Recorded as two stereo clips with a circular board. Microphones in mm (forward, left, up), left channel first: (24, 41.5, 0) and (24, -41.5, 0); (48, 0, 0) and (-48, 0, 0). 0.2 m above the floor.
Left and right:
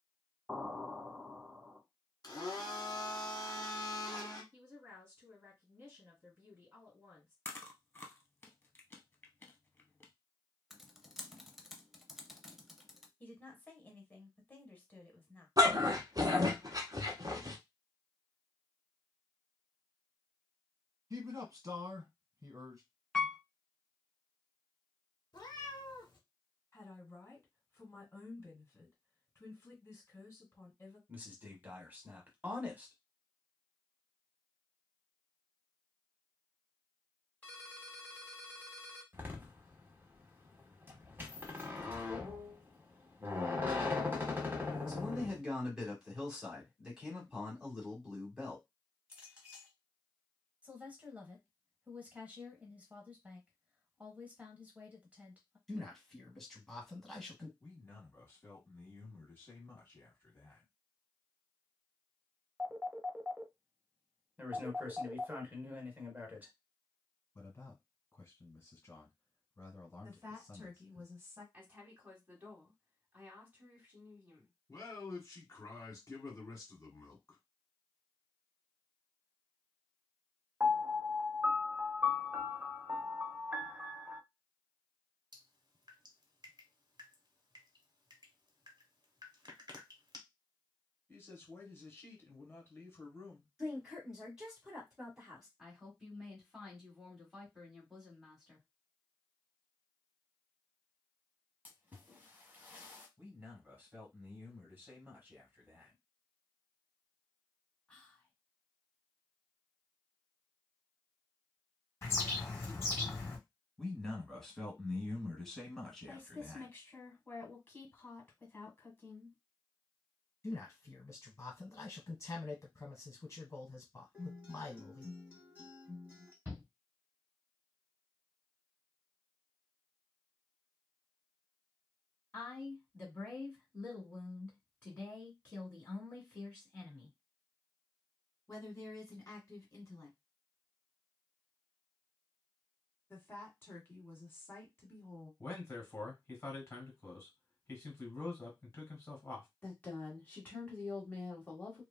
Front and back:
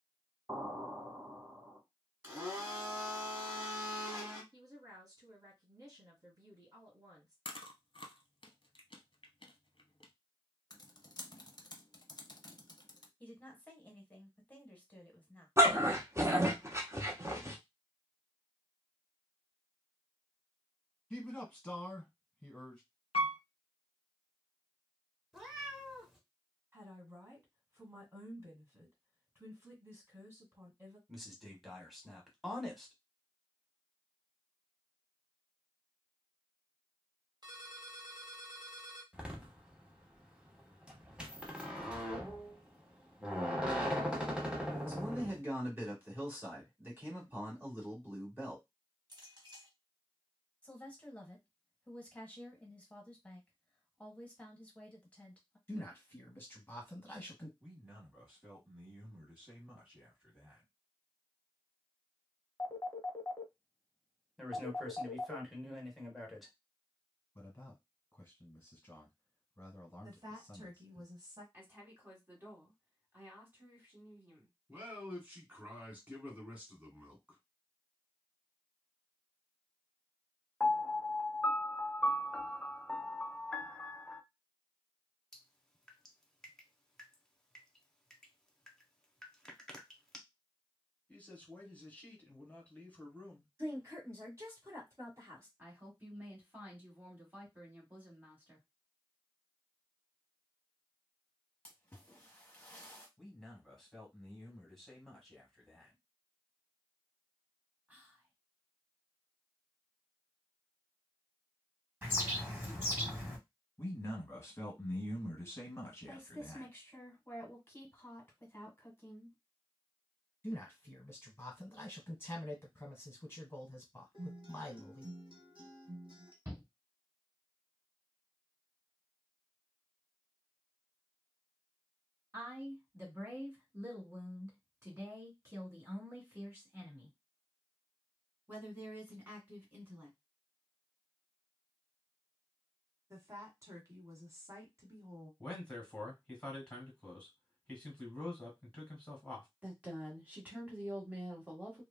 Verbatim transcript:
He was aroused to a recognition of their beauty all at once. He did not say anything, but they understood it was not. Keep it up, Star, he urged. Had I right, for my own benefit, to inflict this curse upon ever... Missus Dave Dyer snapped. Honest! So when they had gone a bit up the hillside, they came upon a little blue belt. Sylvester Lovett, who was cashier in his father's bank, always found his way to the tent. Do not fear, Mister Botham, that I shall con- We none of us felt in the humor to say much after that. There was no person to be found who knew anything about it. What about? Questioned Missus John, rather alarmed. The fat the turkey was a suck. As Tabby closed the door, I asked her if she knew him. Well, if she cries, give her the rest of the milk. She's as white as a sheet and will not leave her room. Clean curtains are just put up throughout the house. I hope you mayn't find you've warmed a viper in your bosom, master. We none of us felt in the humor to say much after that. We none of us felt in the humor to say much Place after this that. Mixture where it will keep hot without cooking. Do not fear, Mister Botham, that I shall contaminate the premises which your gold has bought with my lily. I, the brave Little Wound, today kill the only fierce enemy. Whether there is an active intellect. The fat turkey was a sight to behold. When, therefore, he thought it time to close, he simply rose up and took himself off. That done, she turned to the old man with a love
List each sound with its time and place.
0.5 s an explosion: 165° right, 2.0 m
2.2 s a blender: 115° left, 1.5 m
4.5 s a woman speaking: 160° right, 2 m
7.5 s chewing: 25° left, 0.7 m
10.7 s typing on a keyboard: 5° right, 0.6 m
13.2 s a woman speaking: 55° left, 1.0 m
15.6 s a dog barking: 125° right, 0.7 m
21.1 s a man speaking: 80° right, 1.5 m
23.1 s a piano: 5° left, 0.5 m
25.3 s a cat meowing: 95° left, 1.1 m
26.7 s a woman speaking: 125° left, 2 m
31.1 s a man speaking: 95° right, 1.0 m
37.4 s a ringtone: 155° left, 1.3 m
39.1 s a door slam: 115° right, 0.9 m
44.9 s a man speaking: 160° right, 1.7 m
49.1 s a clink: 165° right, 1.6 m
50.6 s a woman speaking: 50° right, 1.0 m
55.7 s a man speaking: 10° left, 1.2 m
57.6 s a man speaking: 125° left, 1.1 m
62.6 s a phone ringing: 25° right, 0.7 m
64.4 s a man speaking: 95° right, 1.0 m
67.3 s a man speaking: 55° left, 1.5 m
70.0 s a woman speaking: 150° right, 1.7 m
71.5 s a woman speaking: 145° right, 1.4 m
74.7 s a man speaking: 115° left, 1.8 m
80.6 s a piano: 70° right, 0.5 m
85.3 s dripping: 85° right, 0.8 m
91.1 s a man speaking: 60° left, 1.1 m
93.6 s a woman speaking: 165° right, 1.6 m
95.6 s a woman speaking: 175° right, 1.6 m
101.7 s a splash: 55° right, 1.2 m
103.2 s a man speaking: 85° right, 1.3 m
107.9 s whispering: 140° left, 1.4 m
112.0 s a bird: 125° left, 2 m
113.8 s a man speaking: 10° left, 1.2 m
116.1 s a woman speaking: 50° left, 1.3 m
120.4 s a man speaking: 60° left, 1.4 m
124.1 s a guitar: 160° right, 1.5 m
126.5 s a shout: 140° right, 1.6 m
132.3 s a woman speaking: 150° left, 1.9 m
138.5 s a woman speaking: 120° left, 1.8 m
143.1 s a woman speaking: 140° left, 1.4 m
145.4 s a man speaking: 70° left, 1.5 m
149.6 s a woman speaking: 125° left, 1.4 m